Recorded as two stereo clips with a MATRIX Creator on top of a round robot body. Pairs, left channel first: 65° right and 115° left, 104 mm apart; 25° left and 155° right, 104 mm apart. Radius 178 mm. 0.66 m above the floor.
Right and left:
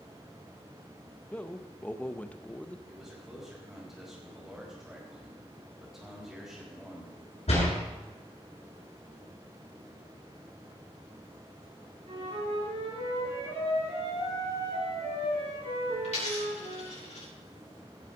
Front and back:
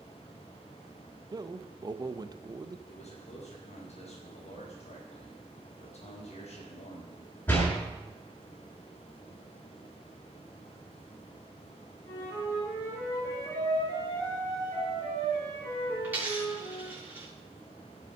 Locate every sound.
1.3 s a man speaking: 140° right, 1.1 m
2.9 s a man speaking: 30° left, 4 m
7.5 s a door slam: 50° right, 7 m
12.1 s a flute: 90° left, 7 m
16.0 s a dropped coin: 85° right, 6.5 m